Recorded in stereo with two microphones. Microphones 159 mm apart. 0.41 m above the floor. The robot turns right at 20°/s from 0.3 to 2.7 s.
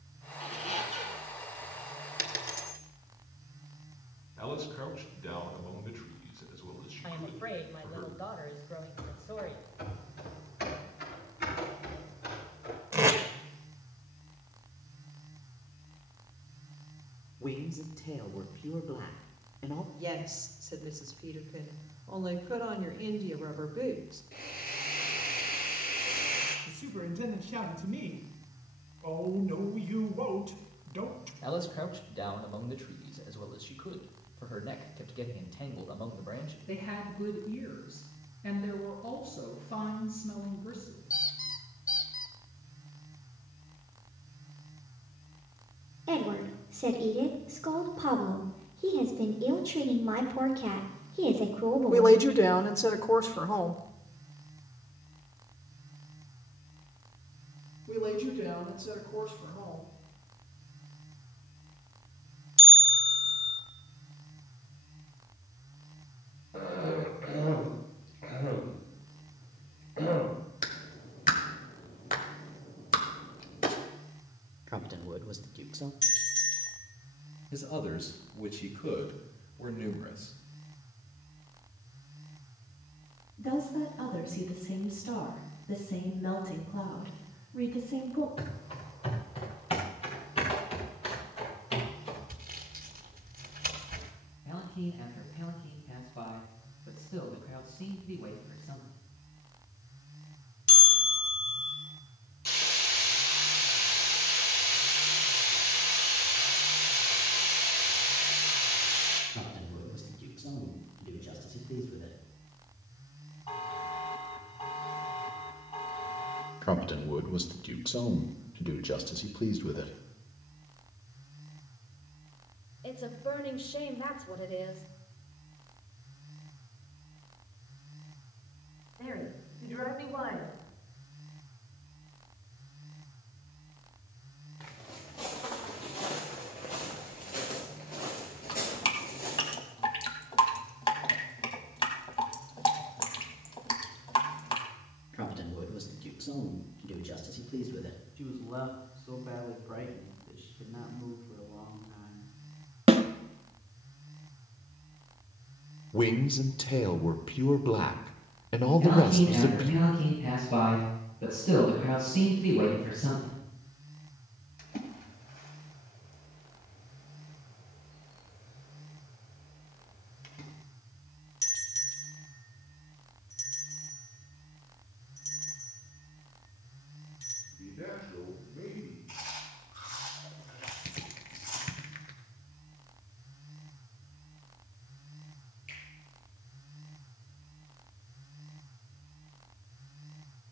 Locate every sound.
0.4 s a squeak: 40° left (ahead or behind), 2.5 m; by 1.2 s 55° left (ahead or behind), 2.5 m
2.2 s a dropped coin: 70° right (ahead or behind), 1.3 m; by 2.8 s 80° right, 1.3 m
4.4 s a man speaking: 20° left (ahead or behind), 4 m
7.0 s a woman speaking: 15° left (ahead or behind), 2 m
9.0 s running footsteps: 70° left (ahead or behind), 5.5 m; by 12.8 s 75° left (ahead or behind), 9 m
12.9 s tape being pulled: 20° right (ahead or behind), 1.3 m
17.4 s a man speaking: 20° left (ahead or behind), 1.1 m
19.9 s a woman speaking: 25° right (ahead or behind), 1.3 m
24.3 s a hiss: 70° left (ahead or behind), 1.7 m
26.7 s a woman speaking: 45° right (ahead or behind), 2.0 m
31.4 s a man speaking: 30° left (ahead or behind), 1.8 m
36.7 s a woman speaking: 65° left (ahead or behind), 5 m
41.1 s a squeak: 60° left (ahead or behind), 0.9 m
46.1 s a woman speaking: 25° right (ahead or behind), 1.5 m
51.9 s a woman speaking: 20° left (ahead or behind), 0.8 m
57.9 s a woman speaking: 55° left (ahead or behind), 4.5 m
62.6 s a bell: 40° right (ahead or behind), 0.9 m
66.5 s a cough: 65° left (ahead or behind), 3.5 m
70.6 s a clap: 55° left (ahead or behind), 1.5 m
74.7 s a man speaking: 25° right (ahead or behind), 0.9 m
76.0 s a doorbell: 50° left (ahead or behind), 8 m
77.5 s a man speaking: 65° left (ahead or behind), 2 m
83.4 s a woman speaking: 70° left (ahead or behind), 3.5 m
88.4 s running footsteps: 40° left (ahead or behind), 2.5 m; by 92.2 s 35° left (ahead or behind), 5 m
92.3 s sawing: 70° right (ahead or behind), 1.6 m
94.5 s a man speaking: 65° left (ahead or behind), 2 m
100.7 s a bell: 55° left (ahead or behind), 1.8 m
102.5 s frying: 75° left (ahead or behind), 8 m
109.3 s a man speaking: 55° left (ahead or behind), 4.5 m
113.5 s a buzzer: 40° left (ahead or behind), 1.2 m
116.6 s a man speaking: 30° left (ahead or behind), 1.2 m
122.8 s a woman speaking: 35° left (ahead or behind), 1.2 m
129.0 s a woman speaking: 15° left (ahead or behind), 3.5 m
134.6 s footsteps: 15° left (ahead or behind), 3.5 m; by 139.5 s 70° left (ahead or behind), 6.5 m
138.5 s dripping: 35° left (ahead or behind), 1.2 m
145.1 s a man speaking: 35° left (ahead or behind), 4.5 m
148.2 s a man speaking: 5° left (ahead or behind), 2.5 m
152.9 s a snare drum: 40° right (ahead or behind), 0.8 m
155.9 s a man speaking: 35° left (ahead or behind), 0.9 m
158.8 s a man speaking: 60° left (ahead or behind), 7.5 m
164.6 s a splash: 65° left (ahead or behind), 2.5 m
171.4 s a doorbell: 45° left (ahead or behind), 5 m
177.5 s a man speaking: 80° left, 6 m
179.1 s chewing: 55° left (ahead or behind), 5 m
180.6 s crushing: 60° left (ahead or behind), 1.1 m
185.7 s a finger snap: 60° left (ahead or behind), 6 m